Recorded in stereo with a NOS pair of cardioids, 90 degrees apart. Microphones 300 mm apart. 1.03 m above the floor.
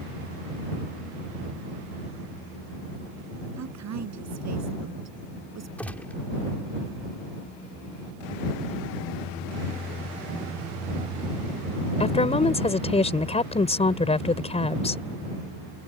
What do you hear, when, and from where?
3.6 s a woman speaking: 65° right; by 5.7 s 60° right
5.8 s a gunshot: 5° left
12.0 s a woman speaking: 20° left